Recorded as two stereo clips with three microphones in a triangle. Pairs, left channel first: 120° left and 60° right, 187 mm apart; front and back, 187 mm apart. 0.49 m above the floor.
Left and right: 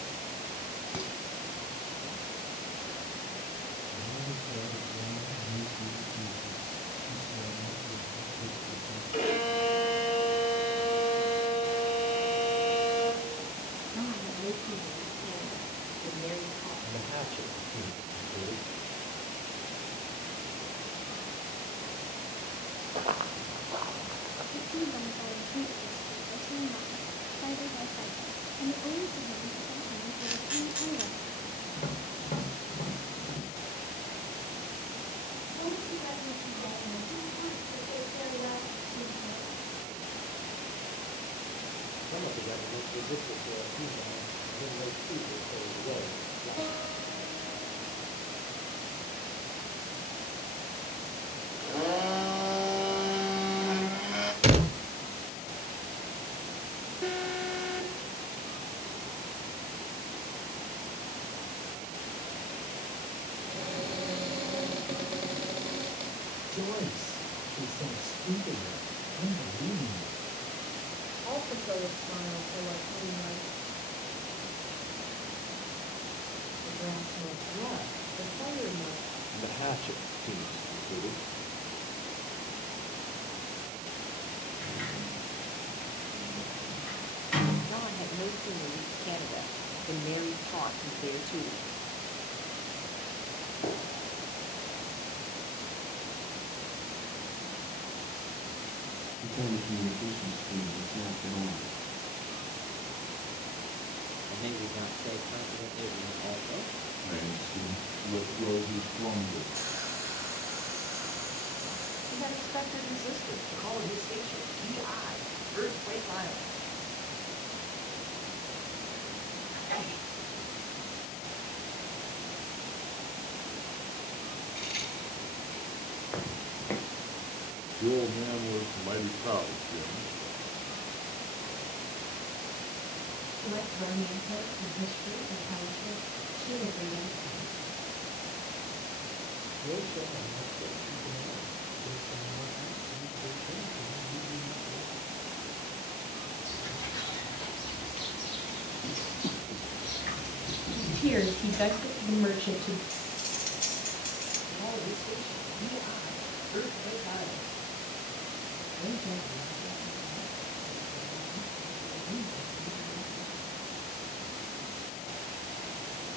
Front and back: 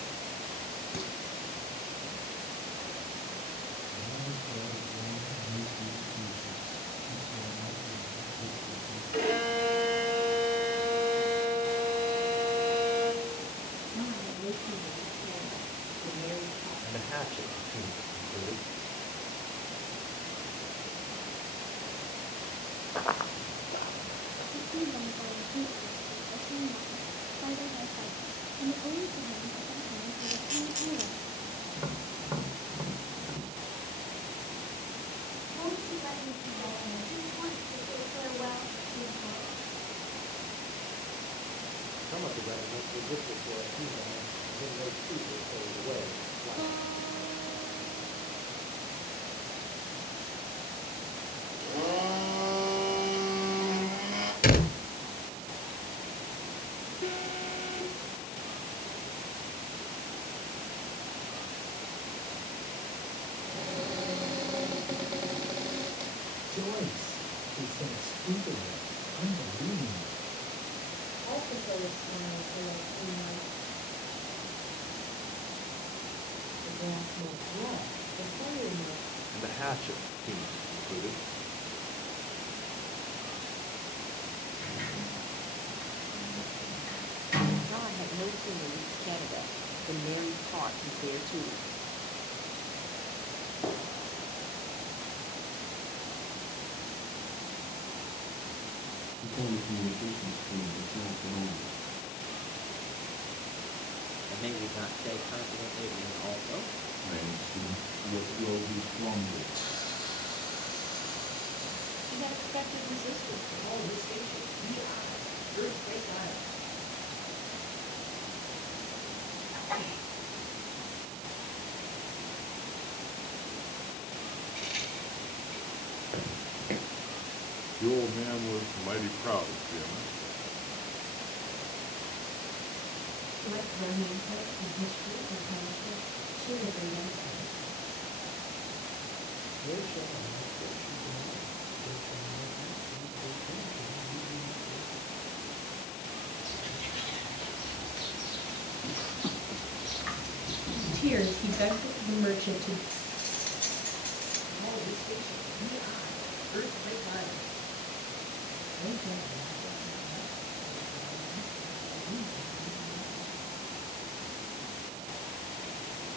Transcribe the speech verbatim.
Some of the residents resisted for a few moments, and then they too were carried away in flight. Joyce, she said stupidly, unbelievingly. Officer smiled for like any light. The grass moss left, the fire knelt. And the hatchet, Phoenix concluded. John had no sooner reached Canada than Mary's heart was there too. She formed a communications stream this afternoon. And may we not say confidently and also? And soon let go his stronghold. She had expected resistance to call his station E I, Earthquake Island. The old man was mighty proud of Jim. He liked romances and history and poetry. She would read anything. They shall not what you deny. They shall not ask you for anything you do not want. In tears, he begged the merchant to call his station E I, Earthquake Island. They shall not what you deny. They shall not ask you for anything you do not want.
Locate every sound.
0.9 s dishes clattering: 20° left, 1.7 m
3.9 s a man speaking: 125° left, 3.5 m
9.1 s a violin: 160° left, 3 m
13.9 s a woman speaking: 160° right, 5.5 m
16.8 s a man speaking: 95° right, 1.5 m
22.9 s running footsteps: 95° right, 0.6 m; by 24.4 s 20° left, 1.5 m
24.5 s a woman speaking: 165° left, 0.8 m
30.2 s a camera shutter: 140° right, 1.4 m
31.8 s tapping: 115° left, 1.9 m
35.5 s a woman speaking: 90° left, 4.5 m
42.1 s a man speaking: 125° left, 1.7 m
46.6 s a guitar: 150° right, 5 m
51.6 s a blender: 145° right, 2 m
54.4 s a door slam: 10° right, 1.0 m
57.0 s an alarm: 30° left, 1.0 m
63.5 s a cupboard door: 115° right, 1.9 m
66.5 s a man speaking: 120° right, 2 m
71.2 s a woman speaking: 25° left, 1.8 m
76.7 s a woman speaking: 145° right, 1.9 m
79.3 s a man speaking: 100° left, 1.0 m
84.6 s a sliding door: 155° right, 4 m
87.7 s a woman speaking: 145° left, 0.9 m
93.6 s a gunshot: 85° left, 4 m
99.2 s a man speaking: 40° left, 1.1 m
104.3 s a man speaking: 95° right, 1.0 m
107.0 s a man speaking: 145° right, 4.5 m
109.5 s a hiss: 10° right, 1.0 m
112.1 s a woman speaking: straight behind, 1.4 m
113.5 s a man speaking: 25° left, 2.0 m
119.5 s a sneeze: 100° left, 3.5 m
124.5 s a crack: 90° left, 4.5 m
126.1 s footsteps: 165° right, 0.7 m
127.8 s a man speaking: 70° right, 1.1 m
133.4 s a woman speaking: 130° right, 5 m
139.6 s a man speaking: straight ahead, 1.2 m
146.4 s footsteps: 45° left, 2.5 m; by 151.8 s 105° left, 3.5 m
150.8 s a woman speaking: 160° right, 2.5 m
152.9 s cutlery clinking: 80° left, 2 m
154.5 s a man speaking: 175° left, 3.5 m
158.8 s a man speaking: 155° right, 5 m